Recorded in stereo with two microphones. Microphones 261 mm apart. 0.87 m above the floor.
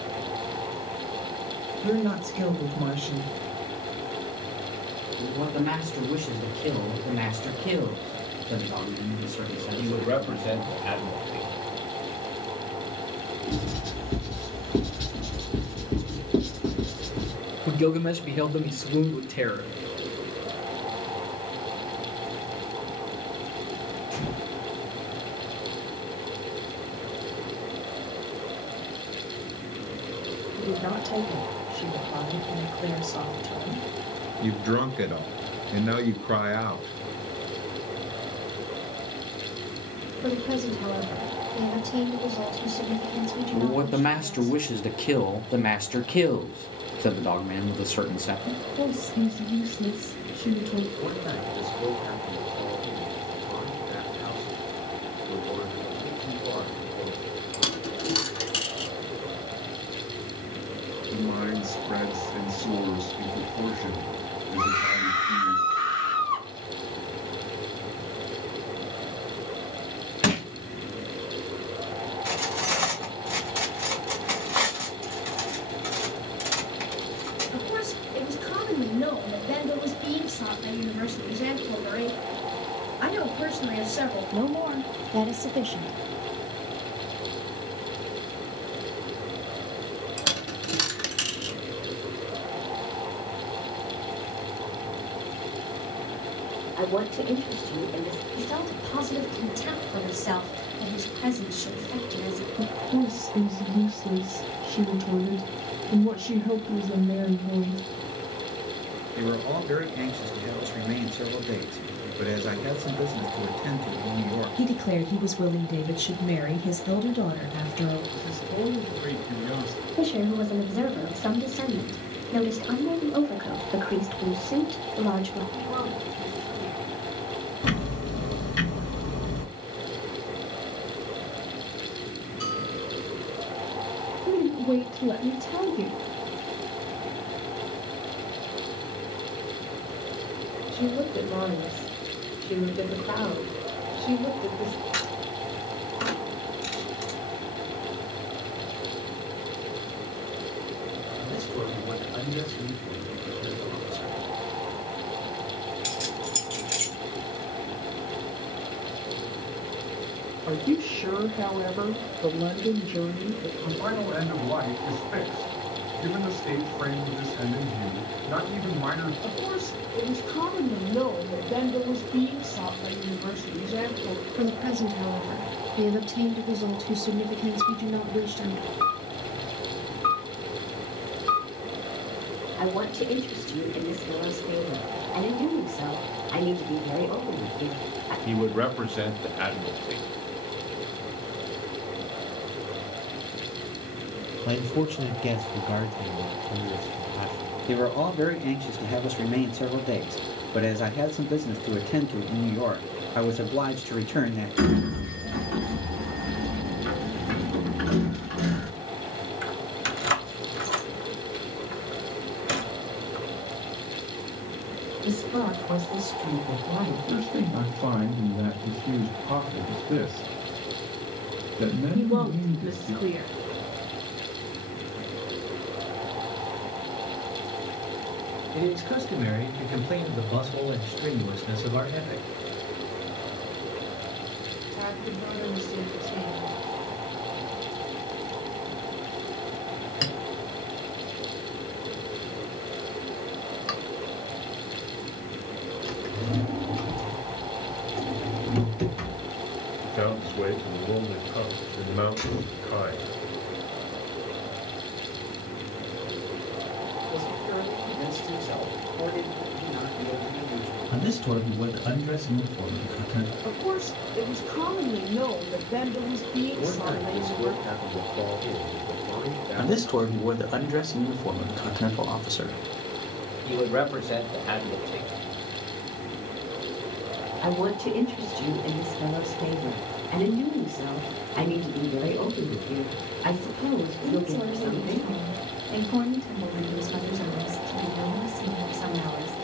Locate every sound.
1.8 s a woman speaking: 25° right (ahead or behind), 1.2 m
5.2 s a man speaking: 30° right (ahead or behind), 1.2 m
9.8 s a man speaking: 30° left (ahead or behind), 3 m
13.5 s writing: 5° right (ahead or behind), 3 m
17.7 s a man speaking: 35° left (ahead or behind), 0.7 m
24.1 s a gunshot: 30° left (ahead or behind), 2.5 m
30.6 s a woman speaking: 15° left (ahead or behind), 1.6 m
34.4 s a man speaking: 45° right (ahead or behind), 0.7 m
40.2 s a woman speaking: 10° right (ahead or behind), 2.5 m
43.5 s a man speaking: 30° left (ahead or behind), 0.7 m
48.5 s a woman speaking: 30° left (ahead or behind), 1.0 m
51.0 s a man speaking: 20° left (ahead or behind), 2.5 m
57.5 s a dropped coin: 20° left (ahead or behind), 1.0 m
61.1 s a man speaking: 20° left (ahead or behind), 3 m
64.6 s a scream: 15° right (ahead or behind), 1.6 m
70.2 s crushing: 30° left (ahead or behind), 1.6 m
72.2 s cutlery clinking: 10° right (ahead or behind), 1.4 m
77.5 s a woman speaking: 40° left (ahead or behind), 1.5 m
84.3 s a woman speaking: 25° right (ahead or behind), 0.5 m
90.2 s a dropped coin: 65° right (ahead or behind), 0.6 m
96.8 s a woman speaking: 10° left (ahead or behind), 2.5 m
98.4 s a woman speaking: 25° left (ahead or behind), 2 m
102.6 s a woman speaking: 15° right (ahead or behind), 0.9 m
109.2 s a man speaking: 45° right (ahead or behind), 0.8 m
114.6 s a woman speaking: 40° left (ahead or behind), 0.9 m
118.1 s a man speaking: 45° left (ahead or behind), 1.1 m
120.0 s a woman speaking: centre (ahead or behind), 1.9 m
125.5 s a woman speaking: 10° right (ahead or behind), 2.5 m
127.6 s ticking: 65° left (ahead or behind), 0.7 m
132.4 s a bell: 20° left (ahead or behind), 2 m
134.3 s a woman speaking: centre (ahead or behind), 0.8 m
140.7 s a woman speaking: 20° left (ahead or behind), 1.7 m
144.9 s a crack: 45° right (ahead or behind), 1.5 m
151.2 s a man speaking: 10° left (ahead or behind), 3 m
155.8 s keys jangling: 45° right (ahead or behind), 1.4 m
160.5 s a woman speaking: 15° right (ahead or behind), 0.7 m
163.6 s a man speaking: centre (ahead or behind), 3 m
169.2 s a woman speaking: 15° left (ahead or behind), 1.0 m
174.3 s a woman speaking: 40° right (ahead or behind), 0.8 m
177.6 s a camera shutter: 55° right (ahead or behind), 1.0 m
182.6 s a woman speaking: 10° left (ahead or behind), 2 m
188.2 s a man speaking: 5° right (ahead or behind), 0.9 m
194.4 s a man speaking: 25° left (ahead or behind), 0.6 m
197.7 s a man speaking: 30° left (ahead or behind), 0.6 m
204.6 s a sliding door: 55° right (ahead or behind), 1.2 m
209.4 s keys jangling: 50° right (ahead or behind), 0.7 m
215.0 s a woman speaking: 20° right (ahead or behind), 2.0 m
216.8 s a man speaking: 30° right (ahead or behind), 1.1 m
221.9 s a woman speaking: 55° right (ahead or behind), 0.7 m
228.5 s a man speaking: 40° right (ahead or behind), 1.2 m
234.7 s a woman speaking: 30° left (ahead or behind), 3 m
240.0 s a clink: 50° left (ahead or behind), 1.0 m
245.8 s a drawer: 20° right (ahead or behind), 1.9 m
249.8 s a man speaking: 45° left (ahead or behind), 1.0 m
252.2 s a gunshot: 40° left (ahead or behind), 1.0 m
257.1 s a man speaking: 30° left (ahead or behind), 3 m
260.9 s a man speaking: 25° left (ahead or behind), 3 m
263.4 s a woman speaking: 10° right (ahead or behind), 1.4 m
266.6 s a man speaking: 35° left (ahead or behind), 2.5 m
269.6 s a man speaking: 15° left (ahead or behind), 0.8 m
273.4 s a man speaking: 15° left (ahead or behind), 1.1 m
277.4 s a woman speaking: 30° left (ahead or behind), 2.5 m
284.0 s a woman speaking: 10° right (ahead or behind), 2 m